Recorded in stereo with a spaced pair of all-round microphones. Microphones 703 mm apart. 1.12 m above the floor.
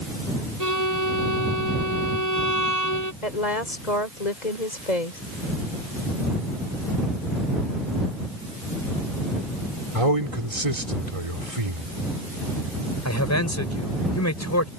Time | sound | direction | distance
0.6 | a violin | 60° right (ahead or behind) | ?
3.2 | a woman speaking | 75° left (ahead or behind) | ?
9.9 | a man speaking | 50° right (ahead or behind) | ?
13.1 | a man speaking | 20° left (ahead or behind) | ?